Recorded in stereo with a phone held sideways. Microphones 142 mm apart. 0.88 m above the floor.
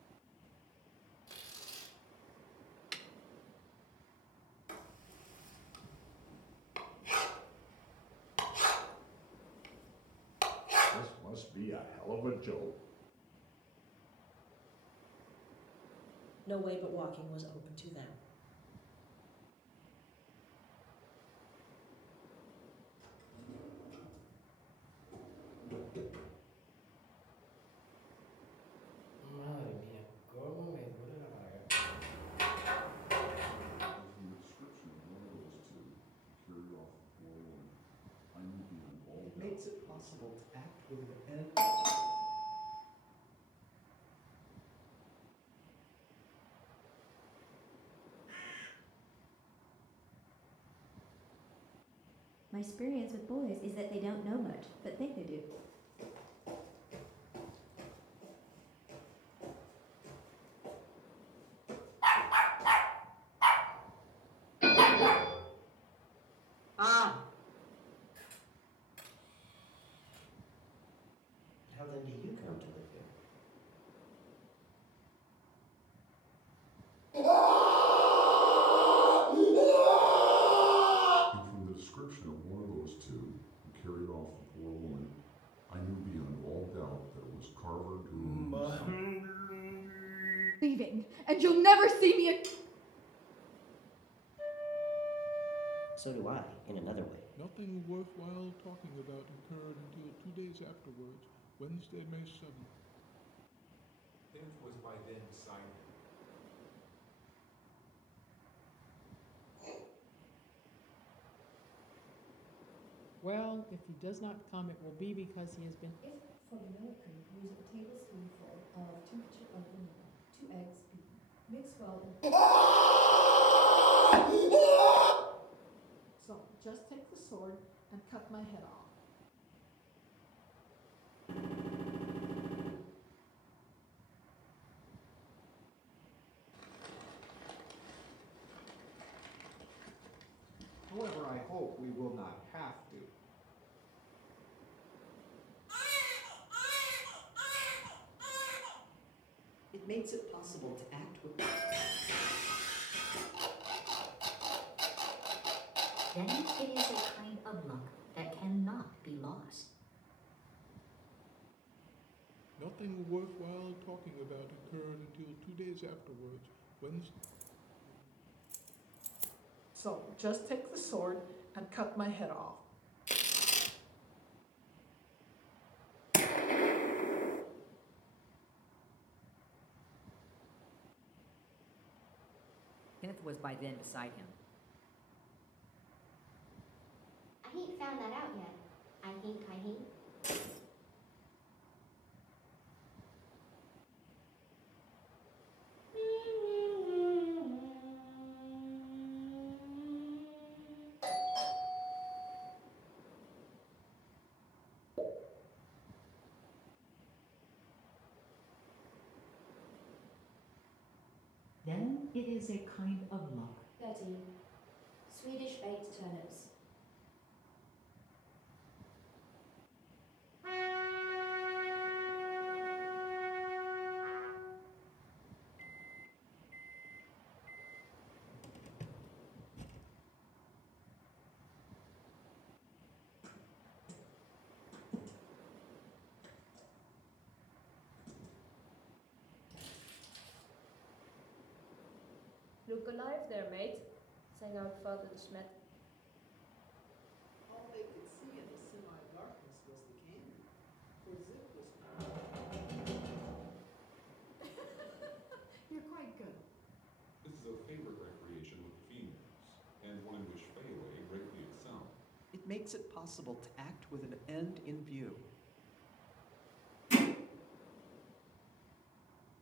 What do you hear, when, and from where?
1.3 s tearing paper: 25° left (ahead or behind), 1.8 m
2.9 s a snare drum: centre (ahead or behind), 0.8 m
4.7 s writing: 70° left (ahead or behind), 1.3 m
10.9 s a man speaking: 30° left (ahead or behind), 1.0 m
16.5 s a woman speaking: 40° left (ahead or behind), 1.6 m
23.0 s a drawer: 70° left (ahead or behind), 4.5 m
29.2 s a cough: 70° left (ahead or behind), 3 m
31.7 s scissors: 75° left (ahead or behind), 2.5 m
34.0 s a man speaking: 45° left (ahead or behind), 5 m
39.2 s a man speaking: 15° right (ahead or behind), 4 m
41.6 s a doorbell: 35° left (ahead or behind), 1.2 m
48.3 s a bird: 35° left (ahead or behind), 3.5 m
52.5 s a woman speaking: 5° right (ahead or behind), 1.1 m
55.5 s footsteps: 55° left (ahead or behind), 2.5 m; by 62.8 s 50° left (ahead or behind), 4.5 m
62.0 s a dog barking: 30° left (ahead or behind), 2.5 m
64.6 s a bell: 75° left (ahead or behind), 2.5 m
66.8 s a scream: 25° right (ahead or behind), 0.9 m
68.2 s a camera shutter: 85° left, 5 m
71.7 s a man speaking: 45° left (ahead or behind), 3.5 m
77.1 s a scream: 70° left (ahead or behind), 3 m
81.3 s a man speaking: 10° right (ahead or behind), 3 m
88.1 s singing: 30° left (ahead or behind), 1.4 m
90.6 s a shout: 25° right (ahead or behind), 0.5 m
92.4 s sawing: 60° left (ahead or behind), 3 m
94.4 s a flute: 5° left (ahead or behind), 2.5 m
96.0 s a man speaking: 50° left (ahead or behind), 1.1 m
97.4 s a man speaking: 50° left (ahead or behind), 0.6 m
104.3 s a man speaking: 40° left (ahead or behind), 3.5 m
109.6 s writing: 65° left (ahead or behind), 3.5 m
113.2 s a woman speaking: 55° left (ahead or behind), 0.6 m
116.0 s a woman speaking: 40° left (ahead or behind), 4 m
122.2 s a scream: 60° left (ahead or behind), 1.2 m
124.1 s tapping: 5° right (ahead or behind), 1.8 m
126.2 s a woman speaking: 35° left (ahead or behind), 1.0 m
131.3 s a gunshot: 45° left (ahead or behind), 3 m
136.5 s crumpling: 30° left (ahead or behind), 1.4 m
140.9 s a man speaking: 30° left (ahead or behind), 1.2 m
145.7 s a baby crying: 30° left (ahead or behind), 3.5 m
149.7 s a man speaking: 70° left (ahead or behind), 2 m
151.4 s breaking glass: 60° left (ahead or behind), 2.5 m
153.3 s an alarm clock: 35° right (ahead or behind), 1.1 m
156.1 s a woman speaking: 10° left (ahead or behind), 2.5 m
162.6 s a man speaking: 55° right (ahead or behind), 0.7 m
167.2 s keys jangling: 45° right (ahead or behind), 0.7 m
169.8 s a woman speaking: 10° right (ahead or behind), 1.4 m
173.1 s tearing paper: 60° left (ahead or behind), 0.6 m
176.1 s a gunshot: 70° left (ahead or behind), 0.7 m
183.0 s a man speaking: 10° left (ahead or behind), 0.7 m
187.4 s a woman speaking: 10° left (ahead or behind), 3.5 m
190.2 s a gunshot: 60° left (ahead or behind), 1.0 m
195.9 s singing: 50° left (ahead or behind), 3 m
201.0 s a doorbell: 20° left (ahead or behind), 4 m
205.0 s a pop: 10° right (ahead or behind), 2 m
211.6 s a woman speaking: 55° left (ahead or behind), 1.2 m
213.8 s a woman speaking: 65° left (ahead or behind), 3.5 m
220.4 s a trumpet: 15° right (ahead or behind), 3.5 m
225.6 s a microwave: 55° left (ahead or behind), 0.7 m
227.9 s a cupboard door: 60° left (ahead or behind), 0.7 m
233.2 s a thud: 40° left (ahead or behind), 5.5 m
239.5 s crumpling: 40° left (ahead or behind), 4 m
242.7 s a woman speaking: 25° right (ahead or behind), 1.3 m
247.5 s a woman speaking: 60° left (ahead or behind), 2.5 m
251.8 s knocking: 15° right (ahead or behind), 2.5 m
254.1 s a giggle: 25° left (ahead or behind), 1.5 m
257.2 s a man speaking: 50° left (ahead or behind), 2.5 m
262.3 s a man speaking: 5° left (ahead or behind), 0.9 m
266.9 s hammering: 55° left (ahead or behind), 5 m